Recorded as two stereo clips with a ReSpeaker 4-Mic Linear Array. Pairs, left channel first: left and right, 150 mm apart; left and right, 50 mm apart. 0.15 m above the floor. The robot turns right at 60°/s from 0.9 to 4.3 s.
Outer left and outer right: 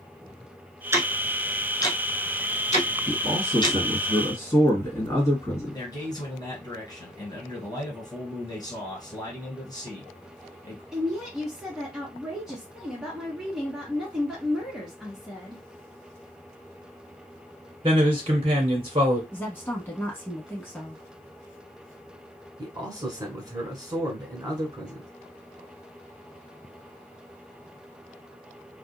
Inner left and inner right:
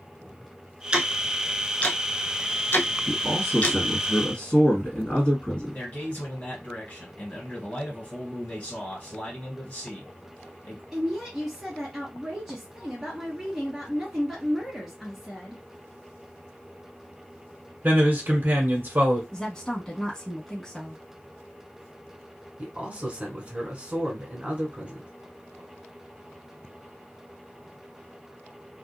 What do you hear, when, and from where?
0.9 s ticking: 20° right (ahead or behind), 0.6 m; by 3.8 s 25° left (ahead or behind), 0.6 m
3.1 s a man speaking: 70° left, 2 m; by 5.8 s 145° left, 2 m
5.7 s a man speaking: 25° left (ahead or behind), 1.7 m
10.9 s a woman speaking: 5° right (ahead or behind), 1.4 m
17.8 s a man speaking: 40° right (ahead or behind), 1.3 m
19.3 s a woman speaking: 15° left (ahead or behind), 1.1 m
22.6 s a man speaking: 30° right (ahead or behind), 1.3 m